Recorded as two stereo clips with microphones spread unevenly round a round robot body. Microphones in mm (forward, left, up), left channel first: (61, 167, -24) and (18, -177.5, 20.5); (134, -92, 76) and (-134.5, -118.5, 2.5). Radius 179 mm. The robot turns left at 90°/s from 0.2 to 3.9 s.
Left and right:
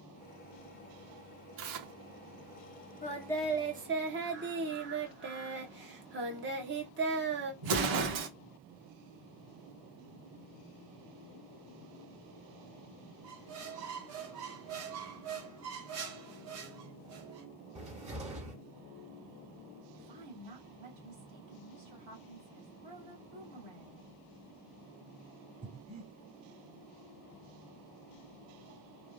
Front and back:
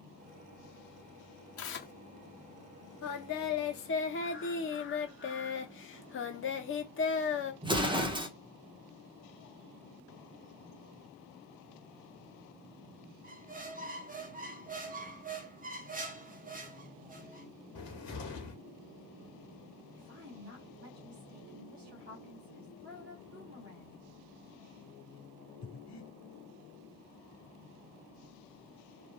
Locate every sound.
1.6 s tearing paper: 35° right, 0.7 m; by 1.9 s 70° right, 0.7 m
3.0 s singing: 40° left, 0.9 m; by 7.5 s 40° right, 0.9 m
7.6 s an explosion: 120° right, 0.9 m
13.2 s a squeak: 140° right, 0.9 m
17.8 s a cupboard door: 25° right, 1.9 m
19.9 s a woman speaking: 135° right, 2 m
25.6 s breathing: 25° right, 1.7 m